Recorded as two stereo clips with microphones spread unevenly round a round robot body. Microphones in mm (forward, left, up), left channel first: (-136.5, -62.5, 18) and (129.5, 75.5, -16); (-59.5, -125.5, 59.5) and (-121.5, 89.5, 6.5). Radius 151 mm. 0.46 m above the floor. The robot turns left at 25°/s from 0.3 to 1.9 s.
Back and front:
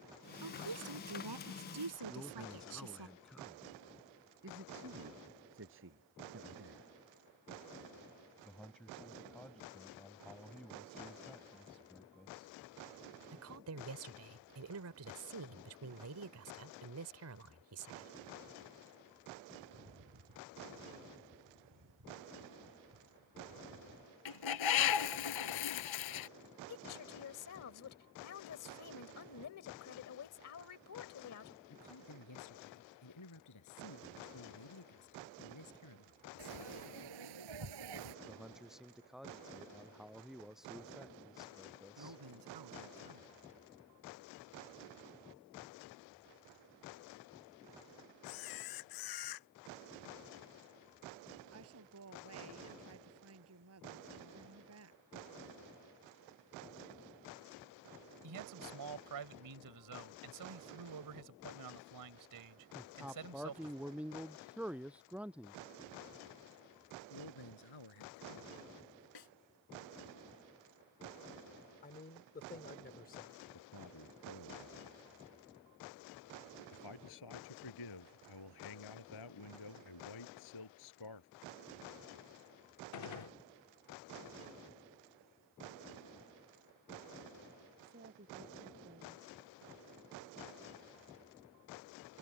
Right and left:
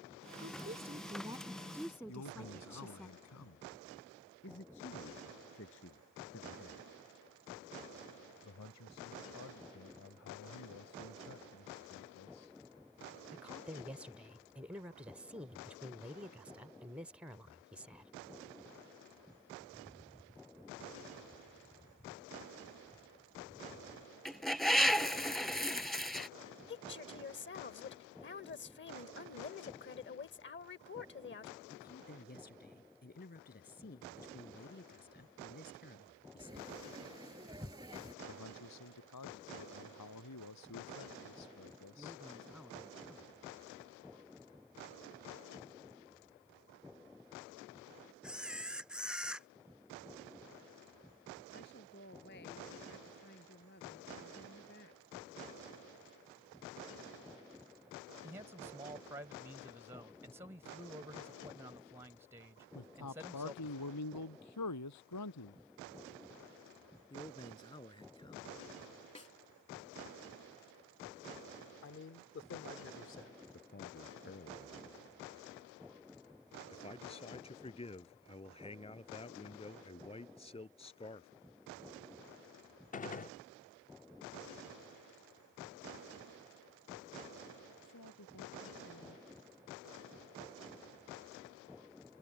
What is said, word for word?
That is decent to find it, she said. Is it true? Said she. The hunter said the project on how he wants to I called there yesterday and interrupted a scene between Lady Augusta and Miss Caroline, he said. Picture to yourselves what boundless fame and unlimited credit awaits our report to the outer. I called there yesterday and interrupted a scene between Lady Augusta and Miss Caroline, he said. The hunter seemed to cogitate on how he was to effect this purpose. No one's out. Private means of his own, and so he flew over his appointment on the flying stage. Top barking were mingled curious grunting. Lovain's hour had come. I mean, the thing I've never said. If I decide to forgive, I will hang out of that window a white silk scarf.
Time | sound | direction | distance
0.4 | a woman speaking | 50° left | ?
2.1 | a man speaking | 65° right | ?
4.4 | a man speaking | 25° right | ?
8.4 | a man speaking | 65° right | ?
13.3 | a woman speaking | 30° left | ?
19.6 | a rattle | 5° right | ?
24.2 | a bird | 160° right | ?
26.7 | a woman speaking | 115° right | ?
31.7 | a woman speaking | 120° right | ?
36.4 | frying | 25° left | ?
38.2 | a man speaking | 60° right | ?
42.0 | a man speaking | 20° left | ?
48.2 | a camera shutter | 165° right | ?
51.5 | a woman speaking | 15° right | ?
58.2 | a man speaking | 30° left | ?
62.8 | a man speaking | 60° right | ?
67.1 | a man speaking | 145° right | ?
69.2 | a snare drum | 135° right | ?
71.8 | a man speaking | 95° right | ?
73.5 | a man speaking | 115° right | ?
76.7 | a man speaking | 140° right | ?
82.9 | a gunshot | 135° right | ?
87.8 | a woman speaking | 35° right | ?